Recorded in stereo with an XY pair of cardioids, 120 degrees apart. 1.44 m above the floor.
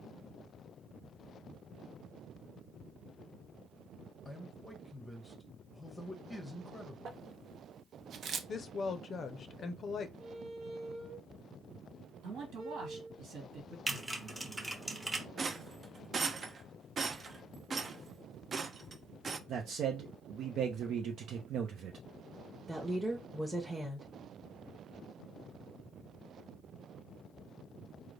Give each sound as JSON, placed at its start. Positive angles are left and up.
{"t": 4.2, "sound": "a man speaking", "azimuth_deg": 15, "distance_m": 0.8}
{"t": 7.0, "sound": "crumpling", "azimuth_deg": -50, "distance_m": 0.6}
{"t": 8.5, "sound": "a woman speaking", "azimuth_deg": 45, "distance_m": 0.5}
{"t": 10.2, "sound": "a squeak", "azimuth_deg": -35, "distance_m": 1.2}
{"t": 12.2, "sound": "a man speaking", "azimuth_deg": -65, "distance_m": 1.6}
{"t": 13.9, "sound": "typing on a keyboard", "azimuth_deg": -10, "distance_m": 0.9}
{"t": 15.4, "sound": "a rattle", "azimuth_deg": -30, "distance_m": 0.5}
{"t": 19.5, "sound": "a man speaking", "azimuth_deg": -60, "distance_m": 0.6}
{"t": 22.7, "sound": "a woman speaking", "azimuth_deg": 5, "distance_m": 0.8}